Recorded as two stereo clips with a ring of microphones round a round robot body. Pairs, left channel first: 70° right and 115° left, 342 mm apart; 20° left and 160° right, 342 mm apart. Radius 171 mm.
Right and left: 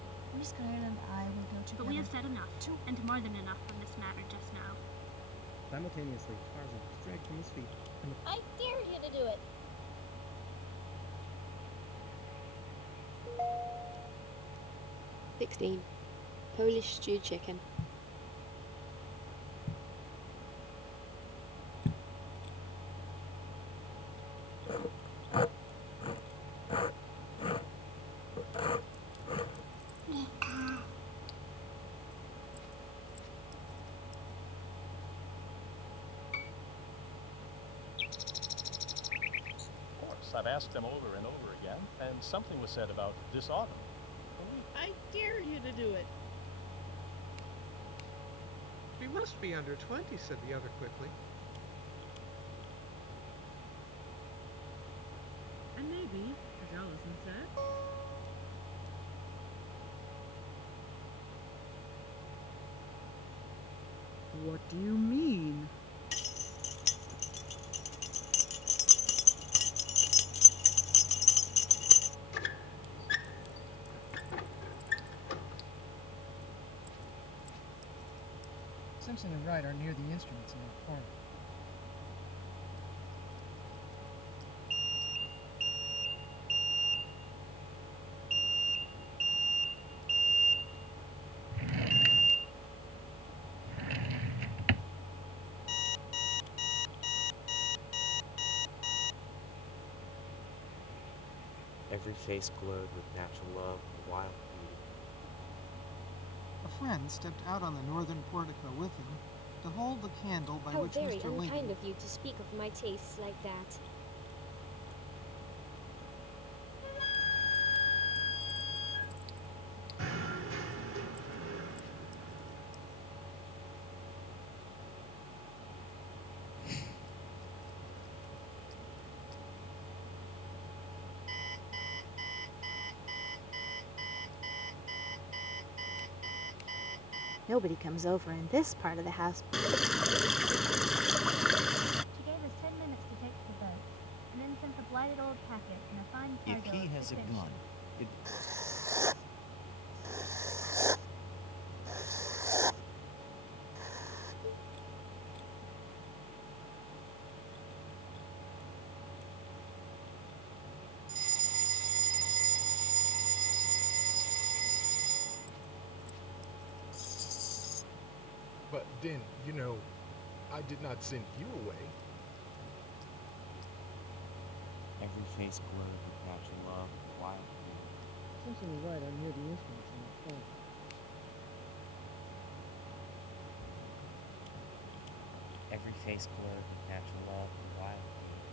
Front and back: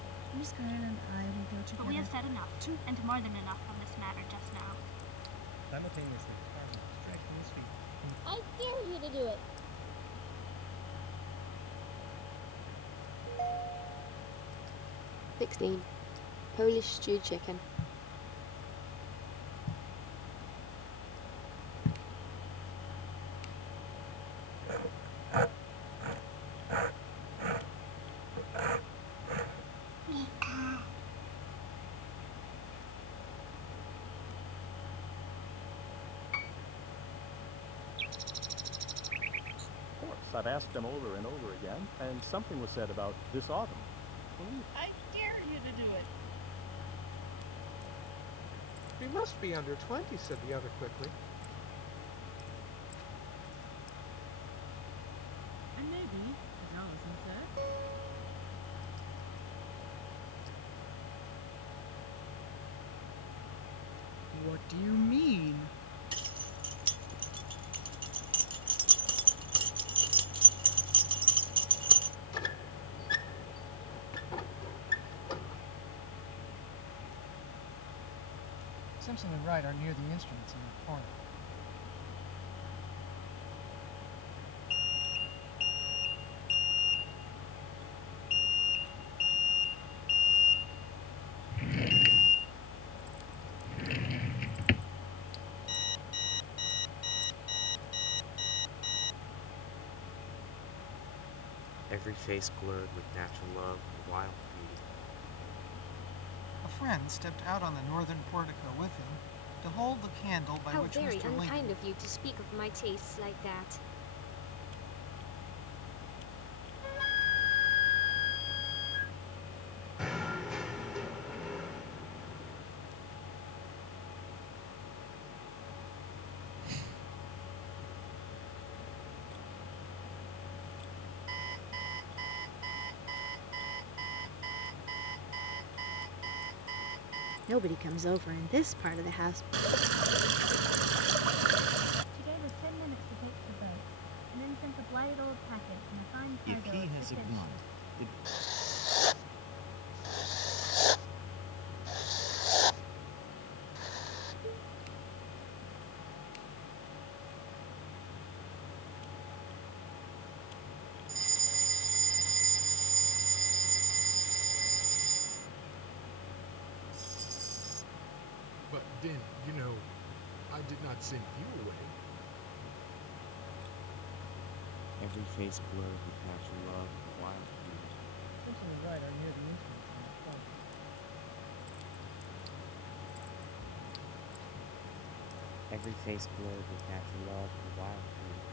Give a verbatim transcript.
Miss Curran and I will go together. But we have said enough, Two. and more than enough on this matter just now. Simultaneously, Tarzan dragged from his feet. I dare you to do it! sixteen. Polish stewed chicken. I've asked him over and over again, and something was said about this autumn. Believe I dare you to do it. He must be under twenty, said the other quickly. And maybe, as Allison said. What do you mean? Simpson and Wright are near the instruments in that corner. Every face glowed with natural love and wild beauty. A friend stepped out on the northern portico with him to hold the candle by How which Mister Lincoln... How very unkind of you to speak of my tastes like that. Nobody comes over in this part of the house. She gave us ten minutes to take the boat, and then sent a blighted old packet and a fine cargo. If he has a gun, it... But then, you know, I did not send you away. Every face glowed with natural love and wild beauty. Simpson and Wright are near the instruments in that corner. Every face glowed with natural love and wild beauty.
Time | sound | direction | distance
0.3 | a woman speaking | 145° left | ?
1.8 | a woman speaking | 170° left | ?
5.7 | a man speaking | 150° right | ?
8.2 | a woman speaking | 80° right | ?
13.3 | a ringtone | 165° right | ?
15.4 | a woman speaking | 85° left | ?
17.8 | a thud | 5° right | ?
24.7 | sawing | 145° right | ?
30.0 | a child speaking | 160° left | ?
36.3 | a piano | 5° left | ?
38.0 | a bird | 115° right | ?
40.0 | a man speaking | 75° right | ?
44.7 | a woman speaking | 125° right | ?
49.0 | a woman speaking | 95° left | ?
55.8 | a woman speaking | 165° left | ?
57.6 | a guitar | 140° left | ?
64.3 | a woman speaking | 15° left | ?
66.1 | keys jangling | 105° right | ?
72.3 | a squeak | 45° right | ?
79.0 | a man speaking | 5° right | ?
84.7 | an alarm | 70° left | ?
91.5 | a drawer | 90° left | ?
95.7 | an alarm clock | 55° right | ?
101.9 | a man speaking | 5° right | ?
106.6 | a man speaking | 10° left | ?
110.7 | a woman speaking | 45° left | ?
116.8 | a flute | 5° left | ?
120.0 | knocking | 115° left | ?
126.6 | a whoosh | 135° right | ?
131.3 | an alarm clock | straight behind | ?
137.5 | a woman speaking | 175° right | ?
139.5 | dripping | 160° right | ?
142.1 | a woman speaking | 155° left | ?
146.5 | a man speaking | 110° right | ?
148.2 | writing | 30° left | ?
154.4 | a cowbell | 95° right | ?
161.1 | a fire alarm | 150° left | ?
166.9 | a rattle | 85° right | ?
168.7 | a man speaking | 155° right | ?
175.0 | a man speaking | 35° right | ?
178.4 | a man speaking | 170° right | ?
183.6 | a splash | 115° right | ?
185.7 | a man speaking | 75° right | ?